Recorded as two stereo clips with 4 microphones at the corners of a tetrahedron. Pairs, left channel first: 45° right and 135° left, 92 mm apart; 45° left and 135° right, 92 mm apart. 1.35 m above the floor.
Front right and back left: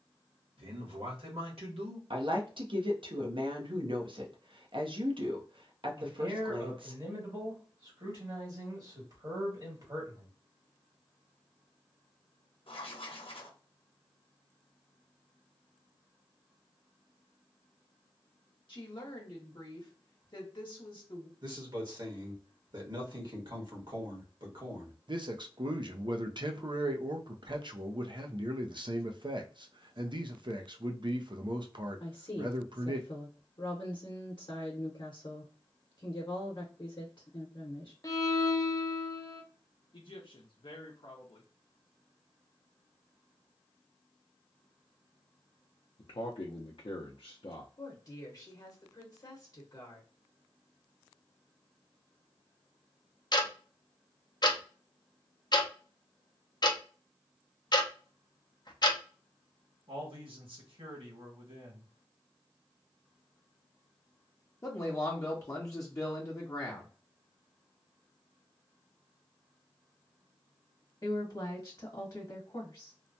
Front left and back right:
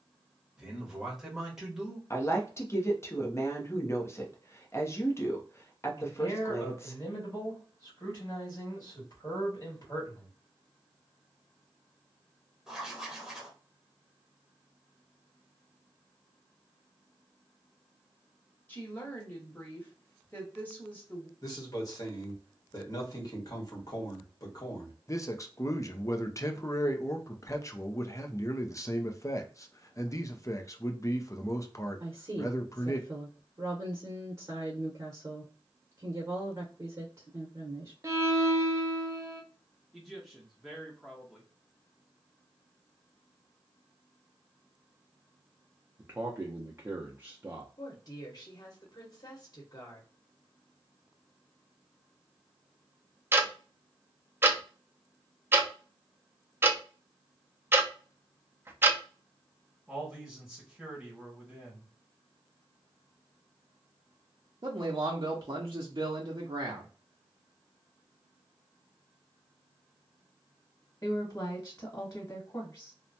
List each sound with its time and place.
0.6 s a man speaking: 140° left, 1.3 m
2.1 s a woman speaking: 105° left, 0.8 m
6.0 s a man speaking: 95° left, 1.7 m
12.7 s writing: 50° right, 0.8 m
18.7 s a woman speaking: 25° right, 1.0 m
21.4 s a man speaking: 95° left, 1.4 m
25.1 s a man speaking: 100° left, 0.6 m
32.0 s a woman speaking: 85° right, 0.8 m
38.0 s a violin: 85° right, 0.6 m
39.9 s a man speaking: 45° right, 0.7 m
46.0 s a man speaking: 70° right, 0.5 m
47.8 s a woman speaking: straight ahead, 1.0 m
53.3 s ticking: 70° right, 0.5 m
59.9 s a man speaking: 145° left, 1.7 m
64.6 s a man speaking: 100° right, 0.6 m
71.0 s a woman speaking: 5° right, 1.1 m